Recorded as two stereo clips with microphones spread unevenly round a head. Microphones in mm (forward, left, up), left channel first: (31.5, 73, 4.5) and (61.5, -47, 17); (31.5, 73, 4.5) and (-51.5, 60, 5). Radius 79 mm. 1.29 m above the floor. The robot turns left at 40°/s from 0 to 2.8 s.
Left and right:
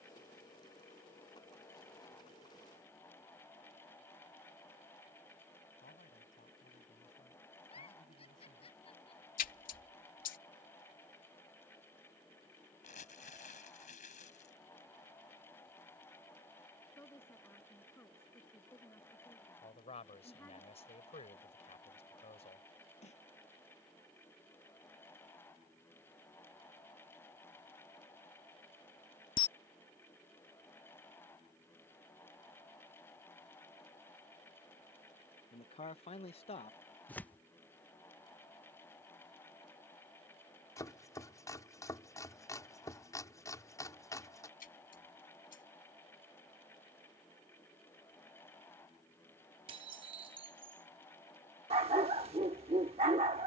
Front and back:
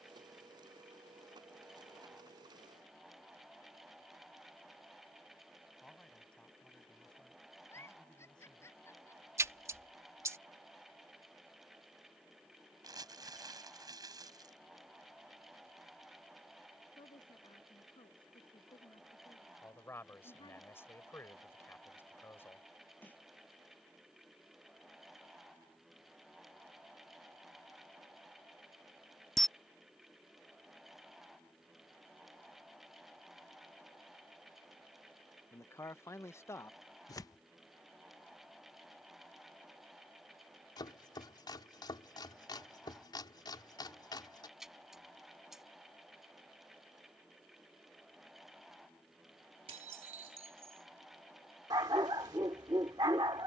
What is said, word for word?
All the robbers unanimously approved of the captain's proposal. When the car finally stopped,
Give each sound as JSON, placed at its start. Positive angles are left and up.
{"t": 5.8, "sound": "a man speaking", "azimuth_deg": 90}
{"t": 7.7, "sound": "a giggle", "azimuth_deg": 65}
{"t": 9.4, "sound": "a splash", "azimuth_deg": 135}
{"t": 12.8, "sound": "crumpling", "azimuth_deg": 150}
{"t": 17.0, "sound": "a woman speaking", "azimuth_deg": 35}
{"t": 19.6, "sound": "a man speaking", "azimuth_deg": 70}
{"t": 23.0, "sound": "a snare drum", "azimuth_deg": 75}
{"t": 29.4, "sound": "a camera shutter", "azimuth_deg": 90}
{"t": 35.5, "sound": "a man speaking", "azimuth_deg": 65}
{"t": 37.1, "sound": "tearing paper", "azimuth_deg": 25}
{"t": 40.8, "sound": "chopping", "azimuth_deg": 40}
{"t": 44.6, "sound": "a splash", "azimuth_deg": 105}
{"t": 49.7, "sound": "dishes clattering", "azimuth_deg": -135}
{"t": 51.7, "sound": "a dog barking", "azimuth_deg": -115}